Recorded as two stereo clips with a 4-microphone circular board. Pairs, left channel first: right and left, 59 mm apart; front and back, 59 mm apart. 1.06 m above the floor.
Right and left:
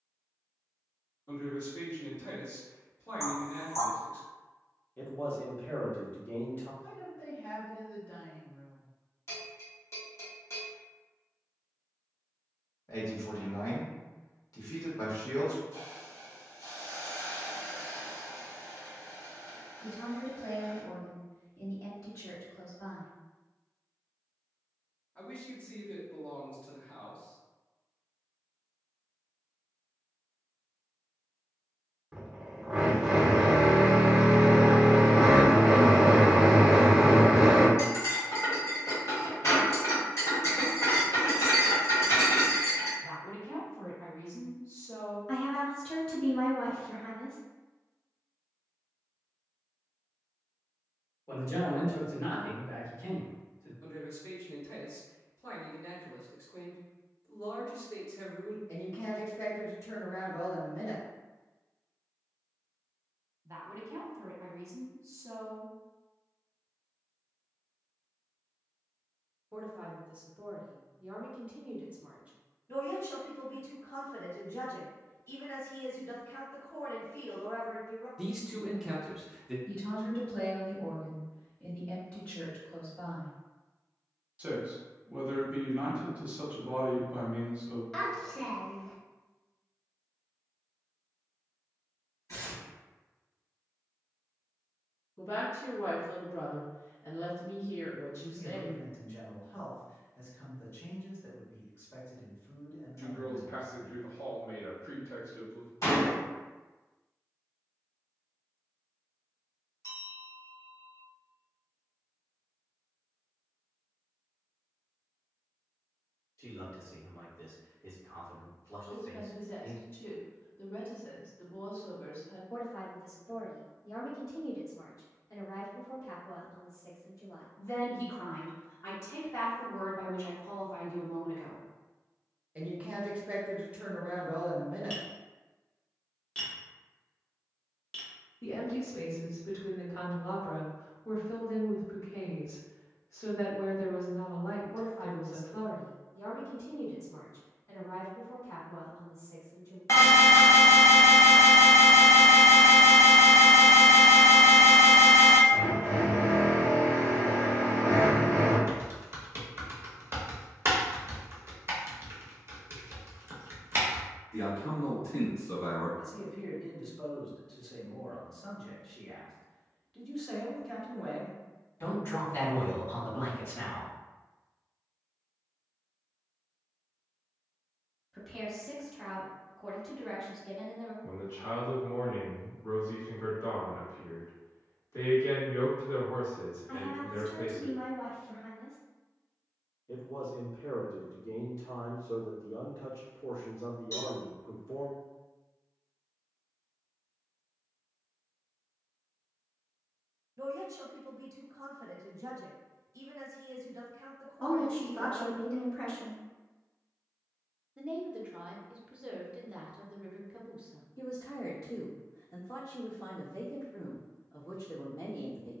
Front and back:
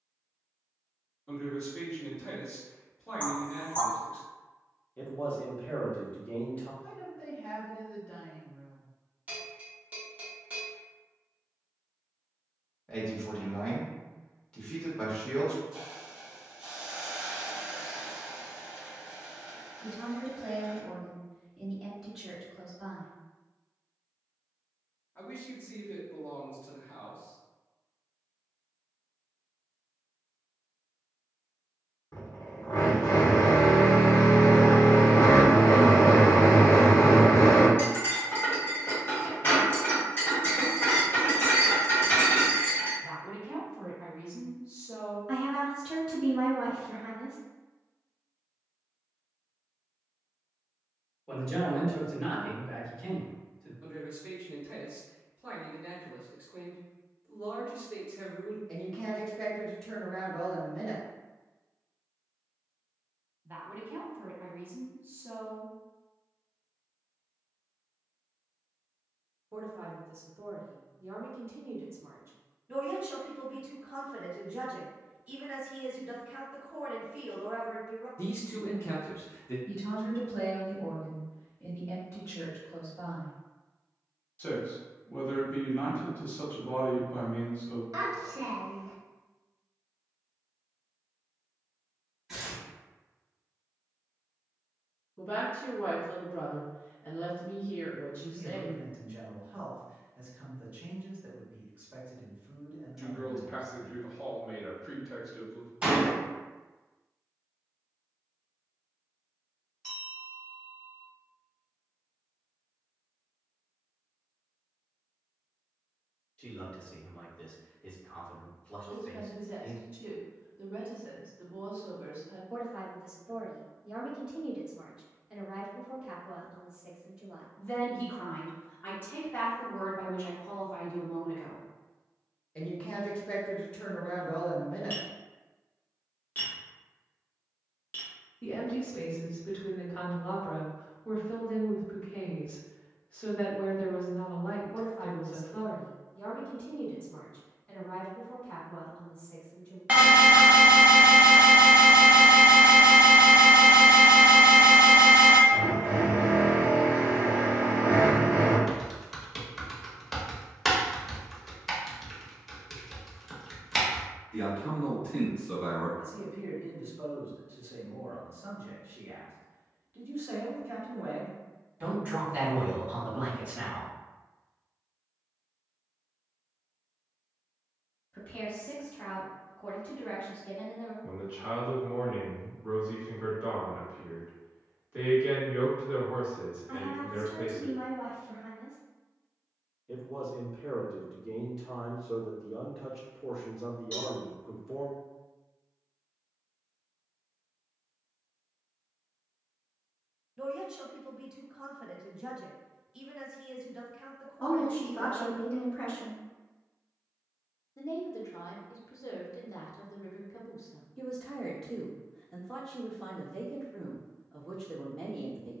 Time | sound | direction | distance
1.3 | a man speaking | 80° right | 1.5 m
3.2 | knocking | 65° right | 0.8 m
5.0 | a man speaking | 45° right | 0.9 m
6.8 | a woman speaking | 60° right | 0.8 m
9.3 | a bell | 120° right | 0.9 m
12.9 | a man speaking | 75° right | 1.4 m
15.7 | a hiss | 105° right | 1.5 m
19.8 | a woman speaking | 100° right | 1.5 m
25.1 | a man speaking | 35° right | 1.1 m
32.1 | a drill | 10° left | 0.7 m
37.8 | cutlery clinking | 55° right | 1.1 m
43.0 | a woman speaking | 120° right | 1.8 m
45.3 | a woman speaking | 125° right | 0.7 m
51.3 | a man speaking | 80° right | 1.6 m
53.8 | a man speaking | 115° right | 1.5 m
58.7 | a woman speaking | 80° right | 1.0 m
63.5 | a woman speaking | 125° left | 0.7 m
69.5 | a woman speaking | 155° left | 0.7 m
72.7 | a woman speaking | 115° right | 1.9 m
78.2 | a man speaking | 10° left | 0.6 m
79.7 | a woman speaking | 35° right | 1.1 m
84.4 | a man speaking | 40° left | 0.9 m
87.9 | a child speaking | 170° right | 0.8 m
92.3 | tearing paper | 100° right | 1.4 m
95.2 | a woman speaking | 60° right | 1.5 m
98.2 | a man speaking | 125° right | 1.2 m
103.0 | a man speaking | 95° right | 1.2 m
105.8 | a door slam | 110° right | 1.8 m
109.8 | a bell | 80° right | 1.8 m
116.4 | a man speaking | 70° right | 1.5 m
118.9 | a woman speaking | 125° right | 0.9 m
122.5 | a woman speaking | 105° right | 1.2 m
127.6 | a woman speaking | 60° right | 0.8 m
132.6 | a woman speaking | 50° left | 0.7 m
134.9 | tapping | 25° right | 0.9 m
138.4 | a woman speaking | 70° right | 1.1 m
144.7 | a woman speaking | 65° right | 1.8 m
149.9 | an alarm | 115° right | 0.6 m
155.5 | a drill | 135° right | 1.3 m
158.7 | typing on a keyboard | 85° left | 0.6 m
164.3 | a man speaking | 70° right | 2.0 m
166.0 | a man speaking | 170° right | 0.9 m
171.8 | a man speaking | 125° right | 1.6 m
178.1 | a woman speaking | 5° right | 0.7 m
181.0 | a man speaking | 120° right | 1.9 m
186.7 | a woman speaking | 150° right | 1.0 m
189.9 | a man speaking | 95° right | 1.3 m
193.9 | a cowbell | 75° right | 1.6 m
200.4 | a woman speaking | 105° left | 0.6 m
204.4 | a woman speaking | 35° right | 0.7 m
207.8 | a woman speaking | 20° left | 0.6 m
211.0 | a woman speaking | 85° right | 1.3 m